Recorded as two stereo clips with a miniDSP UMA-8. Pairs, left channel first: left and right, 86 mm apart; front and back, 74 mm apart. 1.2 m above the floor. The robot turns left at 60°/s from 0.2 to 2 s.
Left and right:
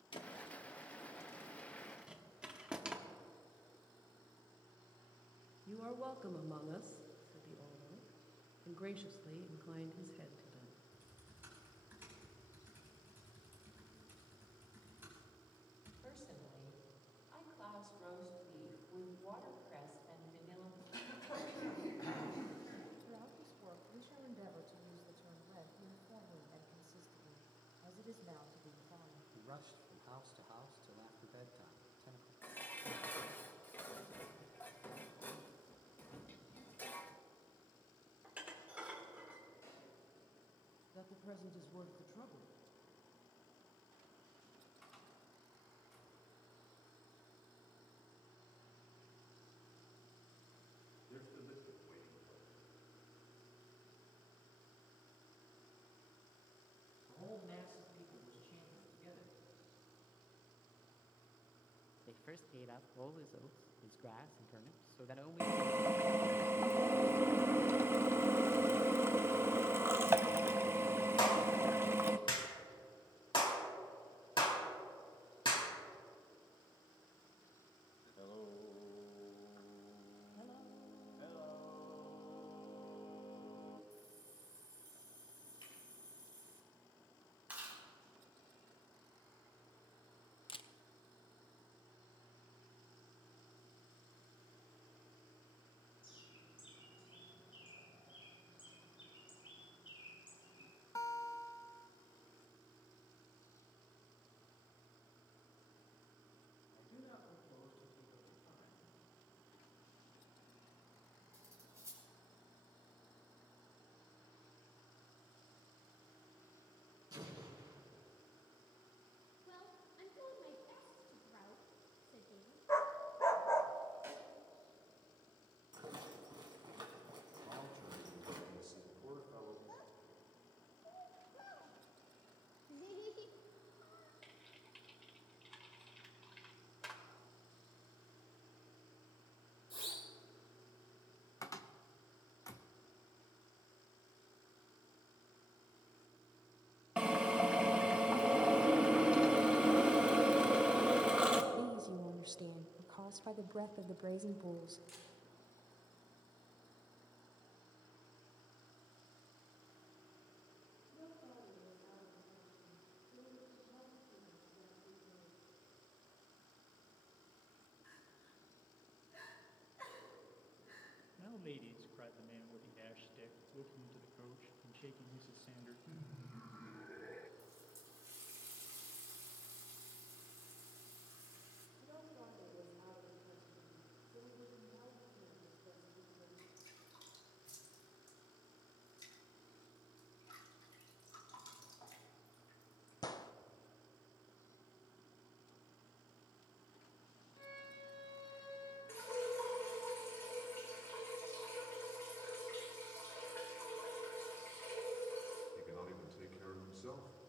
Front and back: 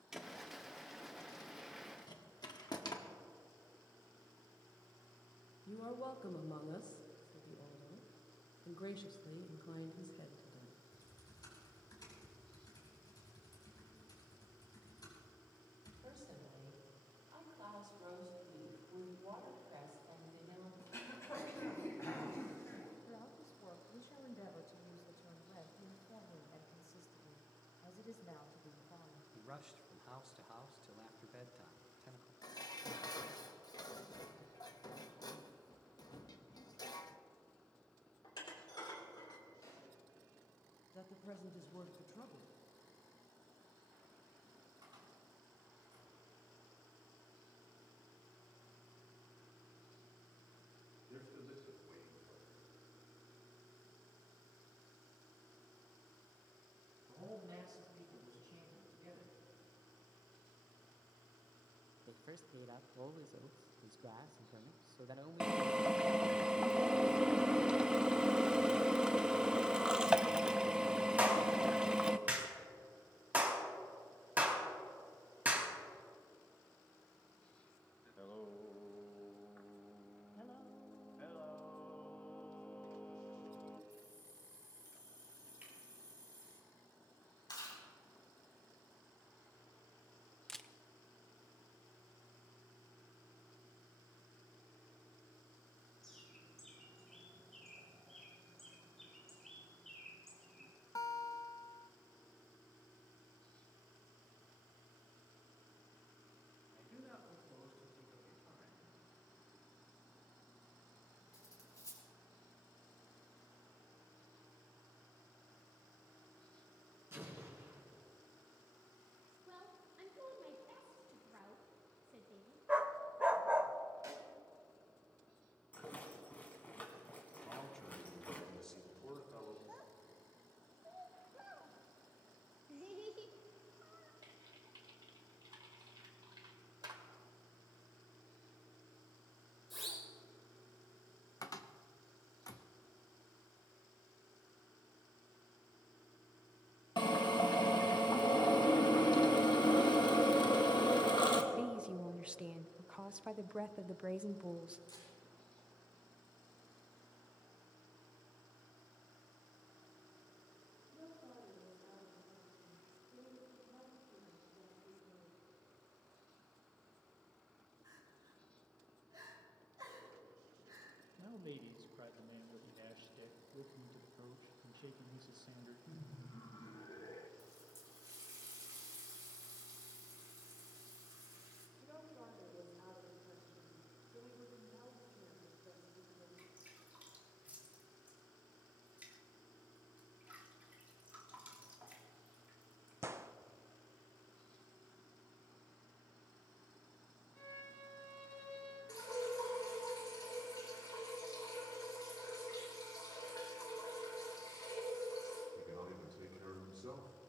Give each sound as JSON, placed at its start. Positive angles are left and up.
{"t": 0.1, "sound": "a thud", "azimuth_deg": 95, "distance_m": 1.3}
{"t": 5.7, "sound": "a woman speaking", "azimuth_deg": -15, "distance_m": 1.2}
{"t": 10.9, "sound": "typing on a keyboard", "azimuth_deg": -25, "distance_m": 5.5}
{"t": 16.0, "sound": "a woman speaking", "azimuth_deg": 175, "distance_m": 5.5}
{"t": 20.8, "sound": "throat clearing", "azimuth_deg": 50, "distance_m": 2.5}
{"t": 23.1, "sound": "a woman speaking", "azimuth_deg": -45, "distance_m": 1.4}
{"t": 29.3, "sound": "a man speaking", "azimuth_deg": -100, "distance_m": 0.9}
{"t": 32.4, "sound": "dishes clattering", "azimuth_deg": 20, "distance_m": 0.8}
{"t": 38.2, "sound": "dishes clattering", "azimuth_deg": -15, "distance_m": 2.5}
{"t": 39.6, "sound": "a snare drum", "azimuth_deg": 35, "distance_m": 6.0}
{"t": 40.9, "sound": "a woman speaking", "azimuth_deg": 50, "distance_m": 0.9}
{"t": 44.8, "sound": "a cupboard door", "azimuth_deg": 180, "distance_m": 5.0}
{"t": 51.1, "sound": "a man speaking", "azimuth_deg": 140, "distance_m": 3.0}
{"t": 57.1, "sound": "a man speaking", "azimuth_deg": 150, "distance_m": 6.0}
{"t": 62.1, "sound": "a man speaking", "azimuth_deg": 165, "distance_m": 0.5}
{"t": 65.4, "sound": "a drill", "azimuth_deg": -110, "distance_m": 0.6}
{"t": 71.2, "sound": "a clap", "azimuth_deg": 115, "distance_m": 2.5}
{"t": 78.0, "sound": "singing", "azimuth_deg": 70, "distance_m": 0.7}
{"t": 83.9, "sound": "keys jangling", "azimuth_deg": -40, "distance_m": 2.5}
{"t": 85.6, "sound": "breaking glass", "azimuth_deg": 115, "distance_m": 7.0}
{"t": 87.5, "sound": "chewing", "azimuth_deg": -20, "distance_m": 4.5}
{"t": 90.5, "sound": "a camera shutter", "azimuth_deg": 85, "distance_m": 0.7}
{"t": 96.0, "sound": "a bird", "azimuth_deg": 85, "distance_m": 6.0}
{"t": 101.0, "sound": "a guitar", "azimuth_deg": 35, "distance_m": 0.6}
{"t": 106.7, "sound": "a man speaking", "azimuth_deg": 95, "distance_m": 3.0}
{"t": 111.3, "sound": "cutlery clinking", "azimuth_deg": -35, "distance_m": 4.5}
{"t": 117.1, "sound": "an explosion", "azimuth_deg": -125, "distance_m": 3.5}
{"t": 119.5, "sound": "a woman speaking", "azimuth_deg": 115, "distance_m": 1.3}
{"t": 122.7, "sound": "a dog barking", "azimuth_deg": 120, "distance_m": 1.1}
{"t": 124.0, "sound": "a snare drum", "azimuth_deg": -145, "distance_m": 1.8}
{"t": 125.7, "sound": "a rattle", "azimuth_deg": -65, "distance_m": 2.0}
{"t": 127.4, "sound": "a man speaking", "azimuth_deg": -80, "distance_m": 3.5}
{"t": 129.7, "sound": "a child speaking", "azimuth_deg": 110, "distance_m": 0.6}
{"t": 134.2, "sound": "typing on a keyboard", "azimuth_deg": 175, "distance_m": 1.8}
{"t": 139.7, "sound": "a siren", "azimuth_deg": 90, "distance_m": 6.0}
{"t": 141.4, "sound": "a cupboard door", "azimuth_deg": 35, "distance_m": 0.6}
{"t": 147.0, "sound": "a drill", "azimuth_deg": -15, "distance_m": 1.3}
{"t": 151.5, "sound": "a woman speaking", "azimuth_deg": -105, "distance_m": 0.5}
{"t": 154.9, "sound": "a camera shutter", "azimuth_deg": -5, "distance_m": 7.5}
{"t": 160.9, "sound": "a woman speaking", "azimuth_deg": 100, "distance_m": 4.0}
{"t": 167.8, "sound": "crying", "azimuth_deg": 155, "distance_m": 5.0}
{"t": 171.2, "sound": "a man speaking", "azimuth_deg": 165, "distance_m": 1.0}
{"t": 175.9, "sound": "laughter", "azimuth_deg": 15, "distance_m": 1.3}
{"t": 177.4, "sound": "a running tap", "azimuth_deg": -145, "distance_m": 2.5}
{"t": 181.8, "sound": "a woman speaking", "azimuth_deg": -100, "distance_m": 6.0}
{"t": 186.4, "sound": "dripping", "azimuth_deg": 115, "distance_m": 3.0}
{"t": 193.0, "sound": "a gunshot", "azimuth_deg": 130, "distance_m": 0.5}
{"t": 197.3, "sound": "a violin", "azimuth_deg": 65, "distance_m": 7.5}
{"t": 198.9, "sound": "dripping", "azimuth_deg": 30, "distance_m": 6.5}
{"t": 205.6, "sound": "a man speaking", "azimuth_deg": 180, "distance_m": 4.0}